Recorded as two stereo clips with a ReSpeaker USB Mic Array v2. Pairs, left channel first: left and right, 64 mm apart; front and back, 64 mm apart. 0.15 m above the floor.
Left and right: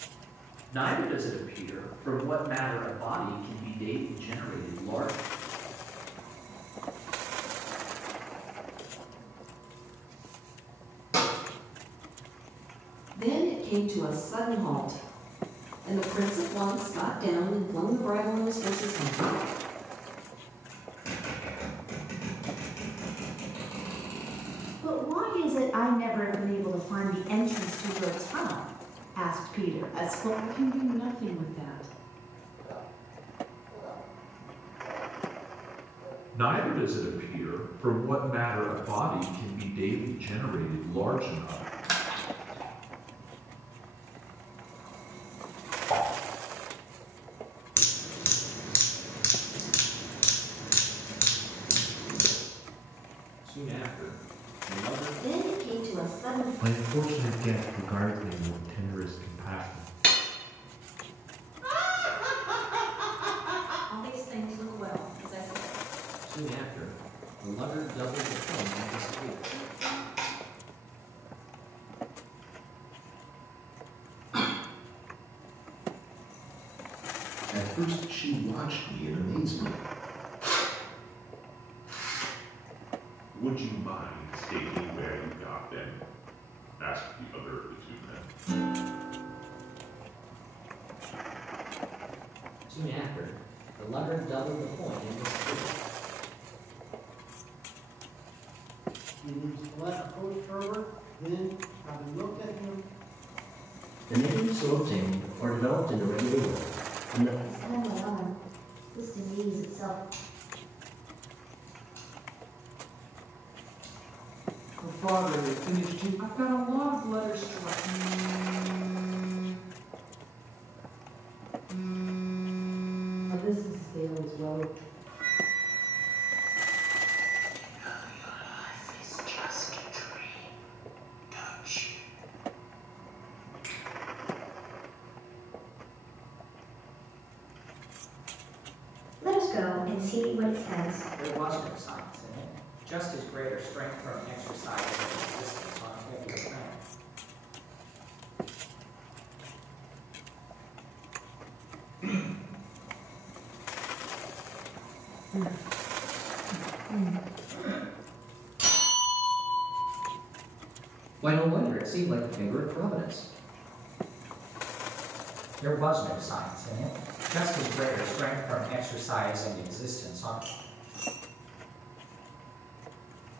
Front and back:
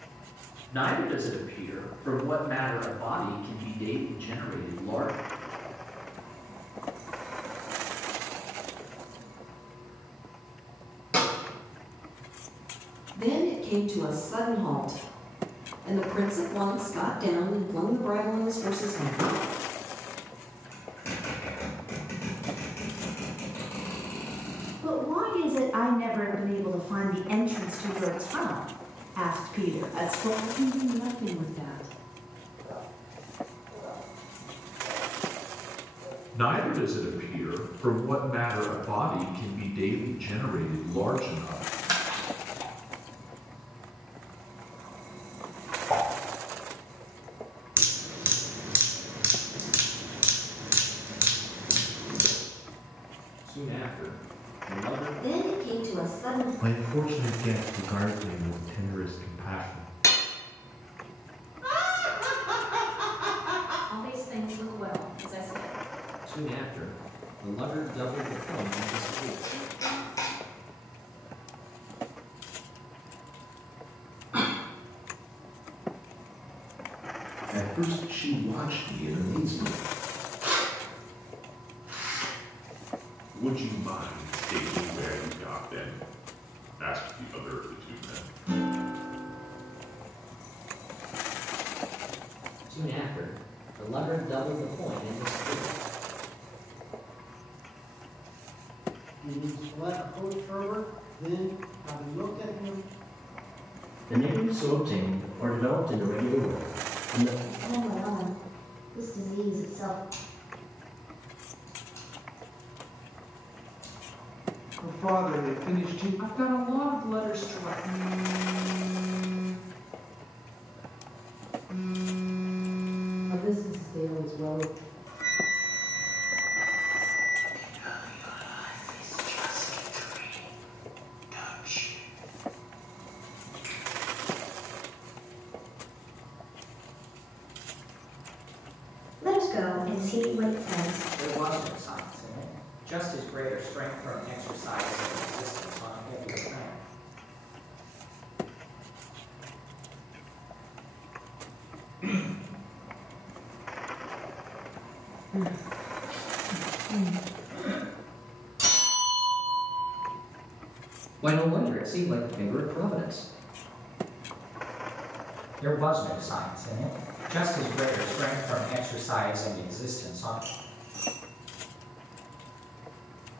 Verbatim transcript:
Neither does it appear from what matter a body can be de- generated large. Then it came to a sudden halt, and the prince at once got down and flung the bridle on his horse's head. But why is it I never have been able to find the entrance to your tunnel? Asked Peter, as Flora can do nothing with that. Neither does it appear from what matter a body can be daily generated large enough. Soon after, another... Then it came to a sudden... My unfortunate guest regards me with tenderest compassion. All these things look well, as I said. Soon after, the lugger doubled the point of his flute. At first, she watched me in amazement. Would you mind stating where you got them? Asked the other of the two men. Soon after, the lugger doubled the point in his flute. When Splat approached Herbert, then, having looked at him, the natives so obtained are developed in a regular way, and the... As time went on, this disease itself... Her father had finished his... I've got a lot of letters to write. Now this, Missus Dale, is well... You know your life is just a dream, don't you? Let us go and see what it says. There was no science in it, just as greater strength from exercise of resistance on a heavier planet. Why, no wonder, it seemed like the finger of Providence. There was no science in it, just as greater strength from exercise and existence on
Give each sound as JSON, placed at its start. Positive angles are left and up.
{"t": 0.7, "sound": "a man speaking", "azimuth_deg": 45, "distance_m": 1.7}
{"t": 11.1, "sound": "a snare drum", "azimuth_deg": 65, "distance_m": 1.4}
{"t": 13.2, "sound": "a woman speaking", "azimuth_deg": 105, "distance_m": 1.6}
{"t": 19.2, "sound": "an explosion", "azimuth_deg": -140, "distance_m": 1.7}
{"t": 20.7, "sound": "a zipper", "azimuth_deg": 50, "distance_m": 1.9}
{"t": 24.8, "sound": "a woman speaking", "azimuth_deg": 150, "distance_m": 1.1}
{"t": 30.4, "sound": "a woman speaking", "azimuth_deg": 10, "distance_m": 1.1}
{"t": 32.6, "sound": "a squeak", "azimuth_deg": 180, "distance_m": 0.8}
{"t": 36.3, "sound": "a man speaking", "azimuth_deg": -90, "distance_m": 1.4}
{"t": 41.8, "sound": "a splash", "azimuth_deg": 175, "distance_m": 1.2}
{"t": 45.9, "sound": "dishes clattering", "azimuth_deg": 100, "distance_m": 2.0}
{"t": 47.8, "sound": "dripping", "azimuth_deg": 135, "distance_m": 0.6}
{"t": 53.5, "sound": "a man speaking", "azimuth_deg": 10, "distance_m": 1.6}
{"t": 55.2, "sound": "a woman speaking", "azimuth_deg": 50, "distance_m": 2.0}
{"t": 56.6, "sound": "a man speaking", "azimuth_deg": -35, "distance_m": 1.1}
{"t": 60.0, "sound": "hammering", "azimuth_deg": 20, "distance_m": 1.1}
{"t": 61.6, "sound": "laughter", "azimuth_deg": -140, "distance_m": 1.3}
{"t": 63.9, "sound": "a woman speaking", "azimuth_deg": -155, "distance_m": 2.0}
{"t": 66.3, "sound": "a man speaking", "azimuth_deg": -115, "distance_m": 1.0}
{"t": 69.4, "sound": "chopping", "azimuth_deg": -5, "distance_m": 0.9}
{"t": 74.3, "sound": "a cough", "azimuth_deg": 175, "distance_m": 1.1}
{"t": 77.5, "sound": "a man speaking", "azimuth_deg": 175, "distance_m": 1.9}
{"t": 80.4, "sound": "keys jangling", "azimuth_deg": 140, "distance_m": 1.1}
{"t": 83.3, "sound": "a man speaking", "azimuth_deg": 95, "distance_m": 1.3}
{"t": 88.5, "sound": "a guitar", "azimuth_deg": 180, "distance_m": 0.7}
{"t": 92.7, "sound": "a man speaking", "azimuth_deg": 40, "distance_m": 1.6}
{"t": 99.2, "sound": "a man speaking", "azimuth_deg": 95, "distance_m": 1.7}
{"t": 104.1, "sound": "a man speaking", "azimuth_deg": 100, "distance_m": 1.3}
{"t": 107.5, "sound": "a woman speaking", "azimuth_deg": -30, "distance_m": 1.6}
{"t": 110.1, "sound": "scissors", "azimuth_deg": 40, "distance_m": 1.2}
{"t": 114.8, "sound": "a woman speaking", "azimuth_deg": -140, "distance_m": 1.1}
{"t": 116.2, "sound": "a woman speaking", "azimuth_deg": -65, "distance_m": 1.4}
{"t": 117.8, "sound": "a phone buzzing", "azimuth_deg": 125, "distance_m": 1.6}
{"t": 123.3, "sound": "a woman speaking", "azimuth_deg": -140, "distance_m": 1.9}
{"t": 124.8, "sound": "a flute", "azimuth_deg": 30, "distance_m": 0.9}
{"t": 127.5, "sound": "whispering", "azimuth_deg": 20, "distance_m": 1.0}
{"t": 133.6, "sound": "a finger snap", "azimuth_deg": 155, "distance_m": 2.0}
{"t": 139.2, "sound": "a woman speaking", "azimuth_deg": -140, "distance_m": 1.8}
{"t": 141.2, "sound": "a man speaking", "azimuth_deg": -170, "distance_m": 1.8}
{"t": 146.3, "sound": "a finger snap", "azimuth_deg": -65, "distance_m": 1.2}
{"t": 152.0, "sound": "throat clearing", "azimuth_deg": 125, "distance_m": 1.3}
{"t": 155.3, "sound": "crying", "azimuth_deg": -120, "distance_m": 1.4}
{"t": 158.6, "sound": "a bell", "azimuth_deg": -160, "distance_m": 1.9}
{"t": 161.2, "sound": "a man speaking", "azimuth_deg": -125, "distance_m": 1.0}
{"t": 165.6, "sound": "a man speaking", "azimuth_deg": -30, "distance_m": 1.7}
{"t": 170.4, "sound": "cutlery clinking", "azimuth_deg": -155, "distance_m": 0.9}